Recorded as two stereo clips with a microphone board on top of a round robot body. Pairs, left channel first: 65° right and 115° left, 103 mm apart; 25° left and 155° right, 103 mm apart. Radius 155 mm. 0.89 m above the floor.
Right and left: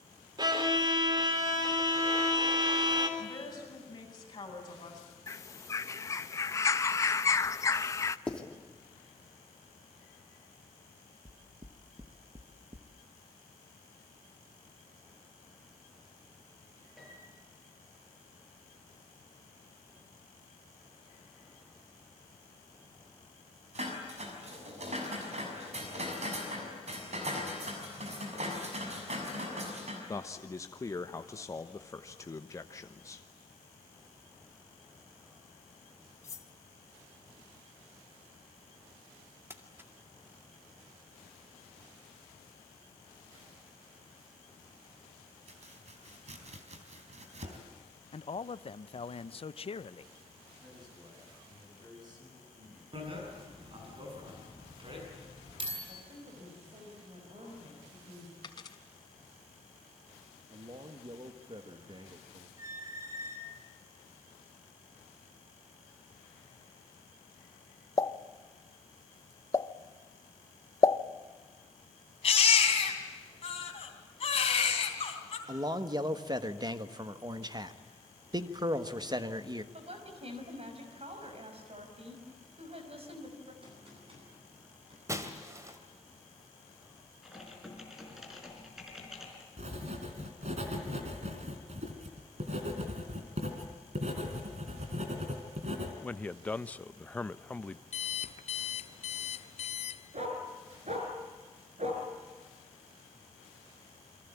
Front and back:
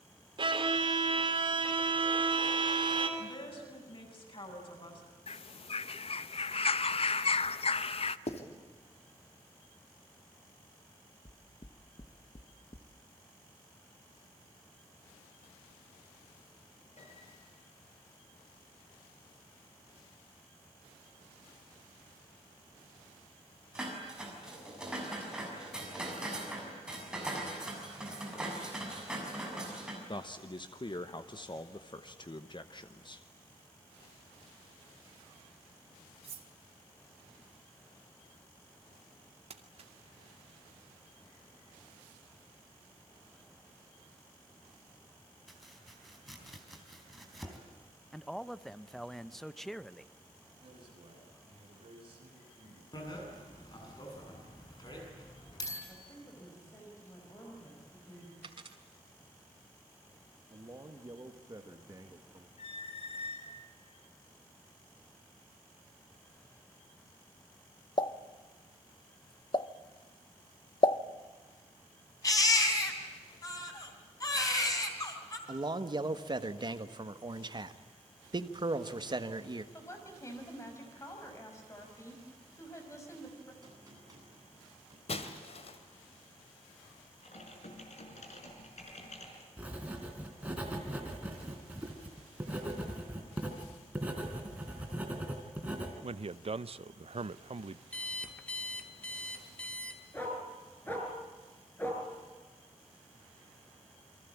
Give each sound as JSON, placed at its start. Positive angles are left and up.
{"t": 0.4, "sound": "a violin", "azimuth_deg": 160, "distance_m": 3.5}
{"t": 3.2, "sound": "a woman speaking", "azimuth_deg": -15, "distance_m": 8.5}
{"t": 5.3, "sound": "a bird", "azimuth_deg": -5, "distance_m": 0.7}
{"t": 8.3, "sound": "writing", "azimuth_deg": 15, "distance_m": 3.0}
{"t": 11.2, "sound": "knocking", "azimuth_deg": 65, "distance_m": 1.2}
{"t": 17.0, "sound": "a piano", "azimuth_deg": 25, "distance_m": 10.0}
{"t": 23.8, "sound": "dishes clattering", "azimuth_deg": 120, "distance_m": 6.5}
{"t": 30.1, "sound": "a man speaking", "azimuth_deg": -10, "distance_m": 1.2}
{"t": 36.2, "sound": "cutlery clinking", "azimuth_deg": -130, "distance_m": 1.3}
{"t": 39.5, "sound": "crumpling", "azimuth_deg": 180, "distance_m": 2.0}
{"t": 45.5, "sound": "chopping", "azimuth_deg": 110, "distance_m": 3.5}
{"t": 48.1, "sound": "a man speaking", "azimuth_deg": -65, "distance_m": 1.0}
{"t": 50.6, "sound": "a man speaking", "azimuth_deg": 160, "distance_m": 9.0}
{"t": 52.9, "sound": "a bicycle bell", "azimuth_deg": 75, "distance_m": 7.0}
{"t": 55.9, "sound": "a woman speaking", "azimuth_deg": 80, "distance_m": 7.0}
{"t": 58.4, "sound": "a dropped coin", "azimuth_deg": -120, "distance_m": 2.5}
{"t": 60.5, "sound": "a man speaking", "azimuth_deg": 145, "distance_m": 2.0}
{"t": 62.6, "sound": "a squeak", "azimuth_deg": 50, "distance_m": 1.0}
{"t": 68.0, "sound": "a pop", "azimuth_deg": -15, "distance_m": 1.2}
{"t": 72.2, "sound": "a baby crying", "azimuth_deg": -35, "distance_m": 3.5}
{"t": 75.5, "sound": "a man speaking", "azimuth_deg": 160, "distance_m": 1.6}
{"t": 79.7, "sound": "a woman speaking", "azimuth_deg": 85, "distance_m": 6.0}
{"t": 83.6, "sound": "a gunshot", "azimuth_deg": 145, "distance_m": 9.5}
{"t": 85.1, "sound": "breaking glass", "azimuth_deg": 50, "distance_m": 2.0}
{"t": 87.2, "sound": "typing on a keyboard", "azimuth_deg": 25, "distance_m": 5.0}
{"t": 89.6, "sound": "writing", "azimuth_deg": 125, "distance_m": 3.0}
{"t": 96.0, "sound": "a man speaking", "azimuth_deg": -145, "distance_m": 0.8}
{"t": 97.9, "sound": "an alarm clock", "azimuth_deg": -60, "distance_m": 1.0}
{"t": 100.1, "sound": "a dog barking", "azimuth_deg": 95, "distance_m": 5.0}